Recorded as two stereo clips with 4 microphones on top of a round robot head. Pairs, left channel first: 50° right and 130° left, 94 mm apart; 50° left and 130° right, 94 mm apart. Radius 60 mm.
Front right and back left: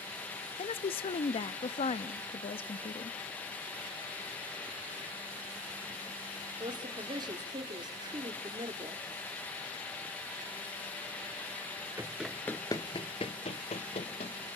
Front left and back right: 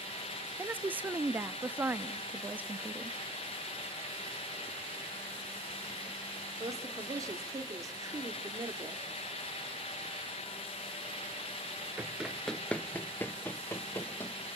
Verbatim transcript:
They must be swimming back or flying, the boys concluded. Mister Fabush's temper is truly formidable.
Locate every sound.
0.6 s a woman speaking: 60° right, 0.7 m
6.6 s a woman speaking: 175° left, 2 m
12.0 s running footsteps: 170° left, 0.8 m; by 14.5 s 20° right, 2 m